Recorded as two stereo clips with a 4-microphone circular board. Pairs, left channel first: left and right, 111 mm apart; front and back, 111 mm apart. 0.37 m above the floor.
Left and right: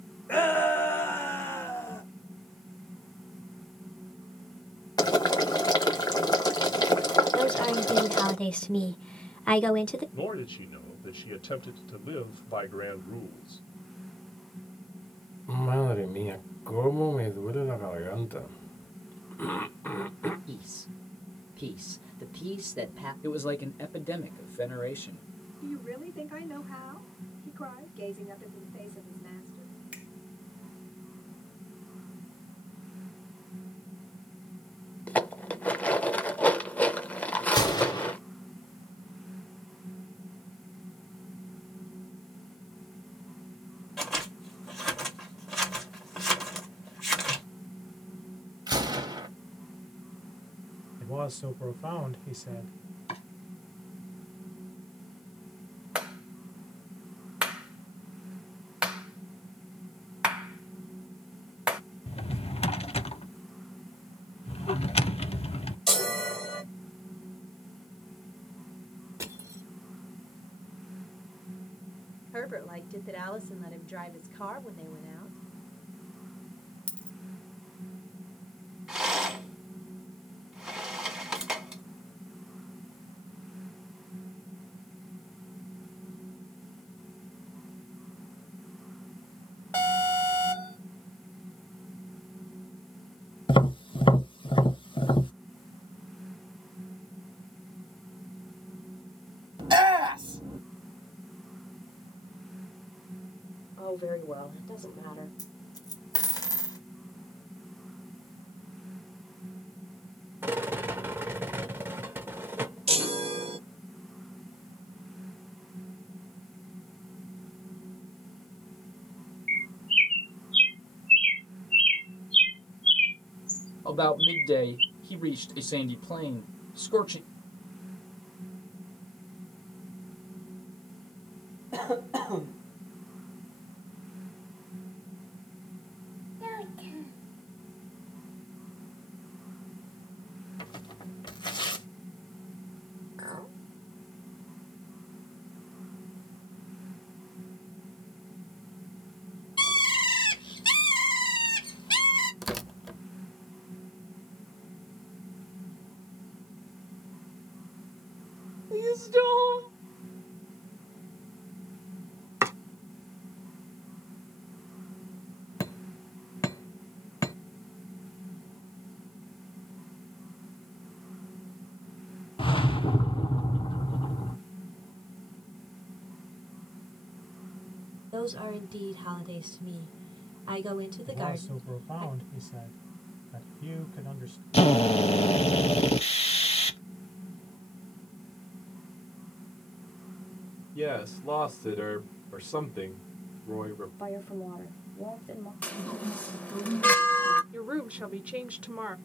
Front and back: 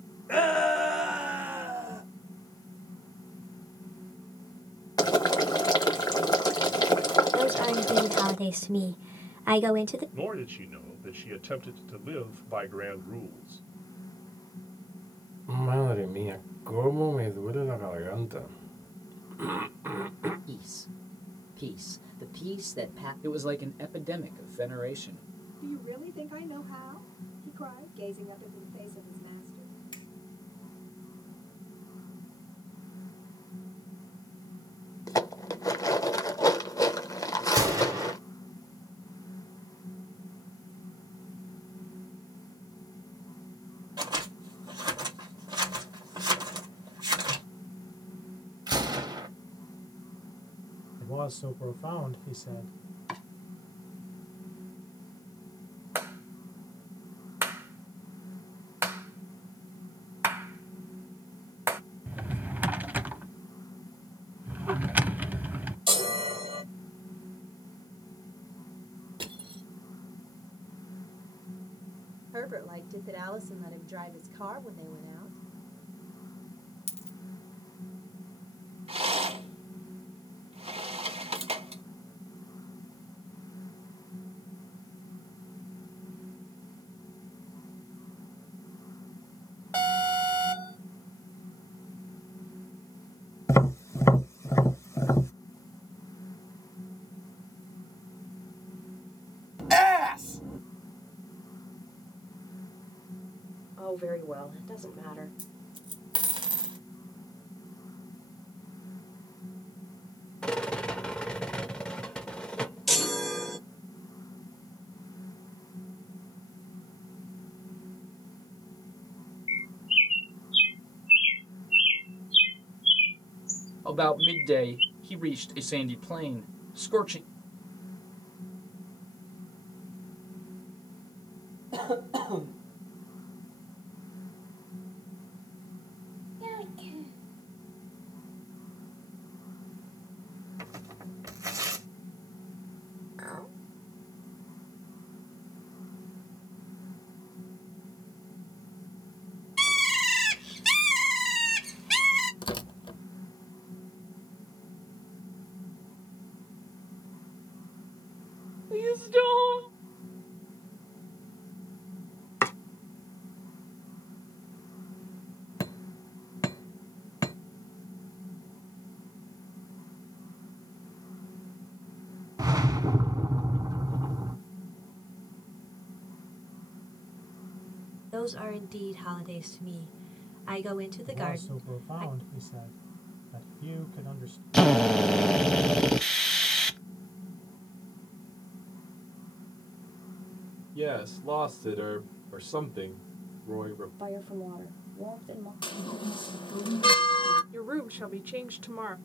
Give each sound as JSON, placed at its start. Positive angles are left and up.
{"t": 0.3, "sound": "a shout", "azimuth_deg": 45, "distance_m": 1.2}
{"t": 5.0, "sound": "boiling", "azimuth_deg": 45, "distance_m": 1.2}
{"t": 7.3, "sound": "a woman speaking", "azimuth_deg": 155, "distance_m": 0.9}
{"t": 10.1, "sound": "a man speaking", "azimuth_deg": 110, "distance_m": 1.3}
{"t": 15.5, "sound": "a cough", "azimuth_deg": 140, "distance_m": 0.9}
{"t": 20.5, "sound": "a man speaking", "azimuth_deg": -165, "distance_m": 1.6}
{"t": 23.2, "sound": "a man speaking", "azimuth_deg": 140, "distance_m": 1.1}
{"t": 25.6, "sound": "a woman speaking", "azimuth_deg": 165, "distance_m": 1.9}
{"t": 29.9, "sound": "a finger snap", "azimuth_deg": -15, "distance_m": 1.3}
{"t": 35.1, "sound": "dishes clattering", "azimuth_deg": 25, "distance_m": 0.5}
{"t": 37.5, "sound": "a gunshot", "azimuth_deg": 130, "distance_m": 1.1}
{"t": 44.0, "sound": "scissors", "azimuth_deg": 175, "distance_m": 1.5}
{"t": 48.7, "sound": "a gunshot", "azimuth_deg": -135, "distance_m": 0.9}
{"t": 51.0, "sound": "a man speaking", "azimuth_deg": 0, "distance_m": 1.6}
{"t": 53.1, "sound": "chopping", "azimuth_deg": 85, "distance_m": 1.7}
{"t": 56.0, "sound": "a clap", "azimuth_deg": -155, "distance_m": 0.9}
{"t": 62.1, "sound": "a drawer", "azimuth_deg": 105, "distance_m": 0.6}
{"t": 65.9, "sound": "a chime", "azimuth_deg": 175, "distance_m": 1.9}
{"t": 69.2, "sound": "crushing", "azimuth_deg": -150, "distance_m": 1.2}
{"t": 72.3, "sound": "a woman speaking", "azimuth_deg": 165, "distance_m": 1.2}
{"t": 76.9, "sound": "a dropped coin", "azimuth_deg": 15, "distance_m": 0.7}
{"t": 78.9, "sound": "a rattle", "azimuth_deg": -175, "distance_m": 1.1}
{"t": 89.7, "sound": "an alarm", "azimuth_deg": 50, "distance_m": 2.0}
{"t": 93.5, "sound": "tapping", "azimuth_deg": 60, "distance_m": 0.5}
{"t": 99.6, "sound": "a shout", "azimuth_deg": -95, "distance_m": 1.7}
{"t": 103.8, "sound": "a woman speaking", "azimuth_deg": 80, "distance_m": 1.6}
{"t": 105.4, "sound": "a dropped coin", "azimuth_deg": 145, "distance_m": 1.3}
{"t": 110.4, "sound": "a rattle", "azimuth_deg": -70, "distance_m": 0.8}
{"t": 112.9, "sound": "a chime", "azimuth_deg": -90, "distance_m": 0.8}
{"t": 119.5, "sound": "a bird", "azimuth_deg": 10, "distance_m": 0.6}
{"t": 123.8, "sound": "a man speaking", "azimuth_deg": 95, "distance_m": 1.3}
{"t": 131.7, "sound": "a cough", "azimuth_deg": -160, "distance_m": 1.4}
{"t": 136.4, "sound": "a child speaking", "azimuth_deg": -165, "distance_m": 1.4}
{"t": 140.6, "sound": "tearing paper", "azimuth_deg": 125, "distance_m": 0.8}
{"t": 143.2, "sound": "a clink", "azimuth_deg": -110, "distance_m": 0.9}
{"t": 149.6, "sound": "a bird", "azimuth_deg": 90, "distance_m": 0.8}
{"t": 152.4, "sound": "tearing paper", "azimuth_deg": 0, "distance_m": 0.6}
{"t": 158.7, "sound": "crying", "azimuth_deg": -115, "distance_m": 0.5}
{"t": 162.4, "sound": "chopping", "azimuth_deg": -45, "distance_m": 0.5}
{"t": 165.6, "sound": "hammering", "azimuth_deg": 45, "distance_m": 0.6}
{"t": 172.4, "sound": "a whoosh", "azimuth_deg": 125, "distance_m": 0.6}
{"t": 178.1, "sound": "a woman speaking", "azimuth_deg": -95, "distance_m": 2.0}
{"t": 181.1, "sound": "a man speaking", "azimuth_deg": 175, "distance_m": 1.9}
{"t": 184.5, "sound": "a drill", "azimuth_deg": 85, "distance_m": 0.8}
{"t": 190.8, "sound": "a man speaking", "azimuth_deg": 165, "distance_m": 1.3}
{"t": 194.0, "sound": "a woman speaking", "azimuth_deg": 155, "distance_m": 1.5}
{"t": 195.6, "sound": "a chime", "azimuth_deg": 20, "distance_m": 0.6}
{"t": 197.5, "sound": "a woman speaking", "azimuth_deg": -145, "distance_m": 0.8}